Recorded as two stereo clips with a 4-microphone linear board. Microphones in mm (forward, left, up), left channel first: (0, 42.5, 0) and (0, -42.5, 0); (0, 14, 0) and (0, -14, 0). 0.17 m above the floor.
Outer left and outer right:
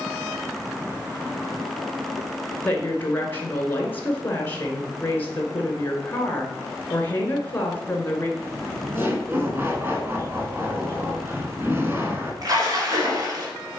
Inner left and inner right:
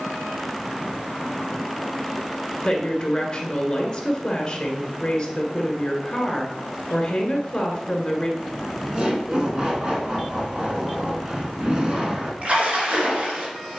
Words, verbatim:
Set your directional lights to flashing, raise the hood of your car, or hang a cloth from the rig.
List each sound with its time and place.
2.6 s a woman speaking: 25° left (ahead or behind), 1.8 m
8.4 s laughter: 25° right (ahead or behind), 1.6 m
12.4 s a splash: 45° right (ahead or behind), 2 m